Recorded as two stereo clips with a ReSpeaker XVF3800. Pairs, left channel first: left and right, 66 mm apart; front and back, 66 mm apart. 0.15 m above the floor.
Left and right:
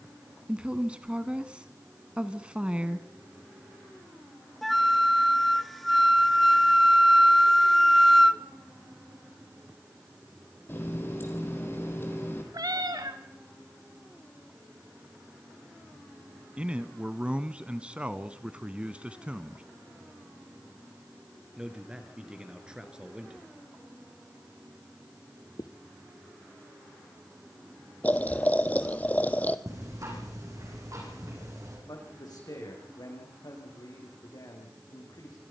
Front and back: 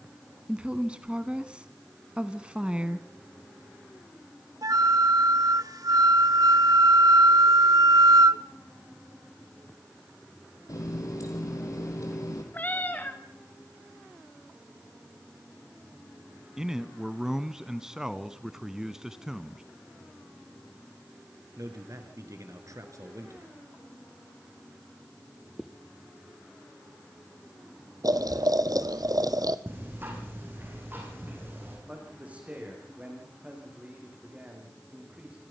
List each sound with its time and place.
0.5 s a woman speaking: 135° right, 1.2 m
4.6 s a flute: straight behind, 0.5 m
10.7 s a running tap: 35° left, 3.5 m
12.5 s a cat meowing: 65° right, 2.5 m
16.6 s a man speaking: 120° right, 1.0 m
21.6 s a man speaking: 165° right, 2.5 m
25.6 s a zipper: 90° left, 0.9 m
28.0 s boiling: 155° left, 1.1 m
29.7 s ticking: 125° right, 8.5 m
31.9 s a man speaking: 110° left, 8 m